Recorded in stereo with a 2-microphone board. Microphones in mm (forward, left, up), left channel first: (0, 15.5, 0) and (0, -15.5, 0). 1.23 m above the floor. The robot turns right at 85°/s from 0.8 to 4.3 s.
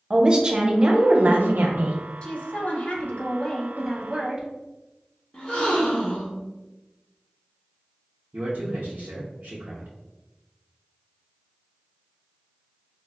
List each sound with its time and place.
0.1 s a woman speaking: 150° right, 0.6 m; by 2.0 s 45° right, 0.6 m
2.2 s a woman speaking: 45° left, 0.6 m; by 4.5 s 140° right, 0.6 m
5.3 s a gasp: 30° left (ahead or behind), 0.9 m
8.3 s a man speaking: 75° right (ahead or behind), 0.6 m